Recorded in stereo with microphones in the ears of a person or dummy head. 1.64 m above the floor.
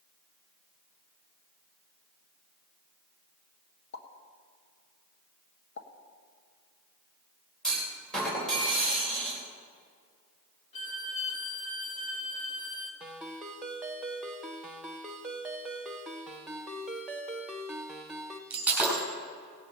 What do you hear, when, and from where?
3.9 s a pop: 60° left (ahead or behind), 1.5 m
7.6 s a clunk: 5° left (ahead or behind), 3.5 m
10.7 s a violin: 35° left (ahead or behind), 1.9 m
13.0 s a ringtone: centre (ahead or behind), 0.8 m
18.5 s breaking glass: 10° right (ahead or behind), 4 m